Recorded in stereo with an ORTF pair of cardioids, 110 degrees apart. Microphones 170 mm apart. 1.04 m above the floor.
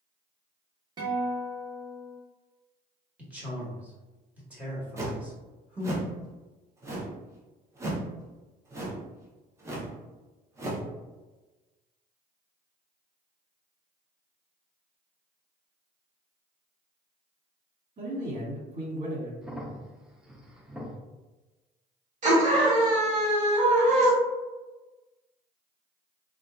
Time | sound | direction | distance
1.0 | a guitar | 30° right | 1.2 m
3.2 | a man speaking | 10° right | 1.3 m
5.0 | a whoosh | 20° right | 0.6 m
18.0 | a man speaking | 50° right | 1.8 m
19.4 | a crack | 5° right | 0.5 m
22.2 | a scream | 45° right | 1.7 m